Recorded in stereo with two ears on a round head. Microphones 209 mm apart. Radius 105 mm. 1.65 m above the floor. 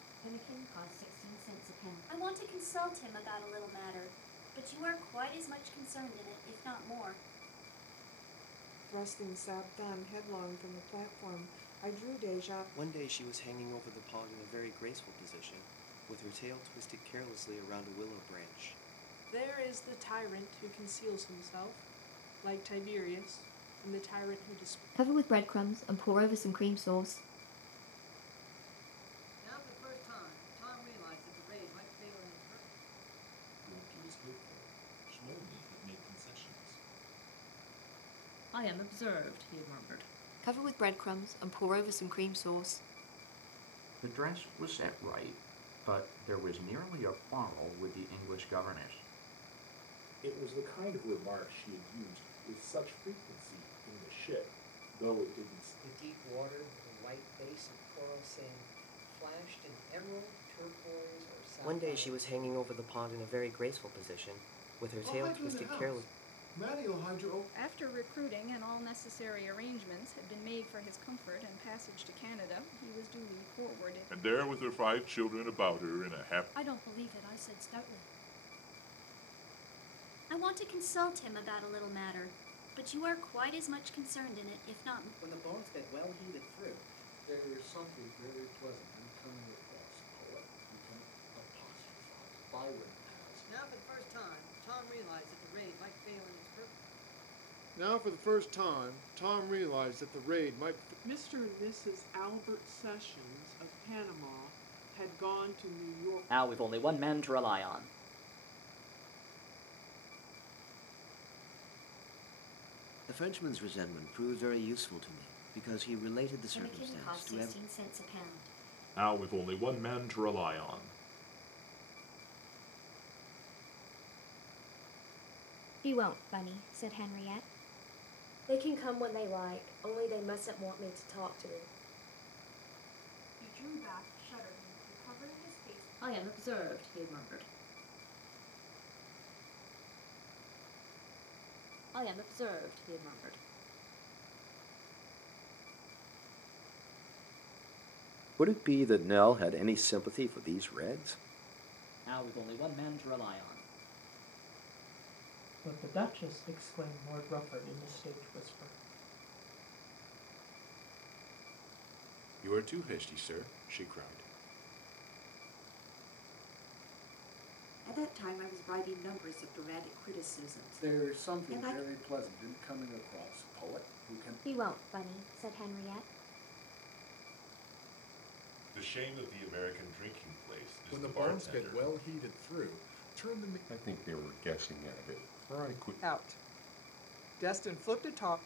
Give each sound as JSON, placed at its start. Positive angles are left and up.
{"t": 0.2, "sound": "a woman speaking", "side_deg": 70, "distance_m": 1.6}
{"t": 2.1, "sound": "a woman speaking", "side_deg": 10, "distance_m": 4.0}
{"t": 8.9, "sound": "a woman speaking", "side_deg": 30, "distance_m": 1.0}
{"t": 12.8, "sound": "a man speaking", "side_deg": 35, "distance_m": 0.9}
{"t": 19.3, "sound": "a woman speaking", "side_deg": 50, "distance_m": 1.5}
{"t": 24.9, "sound": "a woman speaking", "side_deg": 60, "distance_m": 0.6}
{"t": 29.4, "sound": "a man speaking", "side_deg": 0, "distance_m": 7.5}
{"t": 33.6, "sound": "a man speaking", "side_deg": -30, "distance_m": 4.0}
{"t": 38.5, "sound": "a woman speaking", "side_deg": 45, "distance_m": 1.3}
{"t": 40.4, "sound": "a woman speaking", "side_deg": 75, "distance_m": 0.8}
{"t": 44.0, "sound": "a man speaking", "side_deg": -75, "distance_m": 0.9}
{"t": 50.2, "sound": "a man speaking", "side_deg": -10, "distance_m": 5.5}
{"t": 55.8, "sound": "a man speaking", "side_deg": -35, "distance_m": 2.5}
{"t": 61.6, "sound": "a man speaking", "side_deg": -5, "distance_m": 0.9}
{"t": 65.0, "sound": "a man speaking", "side_deg": 35, "distance_m": 5.0}
{"t": 67.5, "sound": "a woman speaking", "side_deg": 45, "distance_m": 0.8}
{"t": 74.1, "sound": "a man speaking", "side_deg": 0, "distance_m": 1.0}
{"t": 76.5, "sound": "a woman speaking", "side_deg": 60, "distance_m": 0.7}
{"t": 80.3, "sound": "a woman speaking", "side_deg": 55, "distance_m": 1.3}
{"t": 85.2, "sound": "a man speaking", "side_deg": 50, "distance_m": 2.5}
{"t": 87.3, "sound": "a man speaking", "side_deg": 70, "distance_m": 5.0}
{"t": 93.5, "sound": "a man speaking", "side_deg": 50, "distance_m": 1.8}
{"t": 97.8, "sound": "a man speaking", "side_deg": -40, "distance_m": 0.6}
{"t": 101.0, "sound": "a woman speaking", "side_deg": -70, "distance_m": 0.8}
{"t": 106.3, "sound": "a man speaking", "side_deg": -10, "distance_m": 0.9}
{"t": 113.1, "sound": "a man speaking", "side_deg": 55, "distance_m": 0.6}
{"t": 116.5, "sound": "a woman speaking", "side_deg": 65, "distance_m": 2.5}
{"t": 119.0, "sound": "a man speaking", "side_deg": 0, "distance_m": 1.5}
{"t": 125.8, "sound": "a woman speaking", "side_deg": 30, "distance_m": 0.7}
{"t": 128.5, "sound": "a woman speaking", "side_deg": 15, "distance_m": 1.4}
{"t": 133.4, "sound": "a woman speaking", "side_deg": 5, "distance_m": 6.5}
{"t": 136.0, "sound": "a woman speaking", "side_deg": 0, "distance_m": 6.0}
{"t": 141.9, "sound": "a woman speaking", "side_deg": -20, "distance_m": 1.2}
{"t": 148.4, "sound": "a man speaking", "side_deg": -10, "distance_m": 0.5}
{"t": 152.1, "sound": "a man speaking", "side_deg": 45, "distance_m": 1.0}
{"t": 155.6, "sound": "a woman speaking", "side_deg": 10, "distance_m": 1.9}
{"t": 162.4, "sound": "a man speaking", "side_deg": -40, "distance_m": 1.0}
{"t": 167.8, "sound": "a woman speaking", "side_deg": 60, "distance_m": 6.0}
{"t": 170.8, "sound": "a man speaking", "side_deg": -10, "distance_m": 3.0}
{"t": 174.4, "sound": "a woman speaking", "side_deg": 0, "distance_m": 1.0}
{"t": 178.7, "sound": "a man speaking", "side_deg": -30, "distance_m": 3.0}
{"t": 180.9, "sound": "a man speaking", "side_deg": 45, "distance_m": 1.5}
{"t": 183.7, "sound": "a man speaking", "side_deg": 10, "distance_m": 1.4}
{"t": 186.0, "sound": "a woman speaking", "side_deg": 10, "distance_m": 0.9}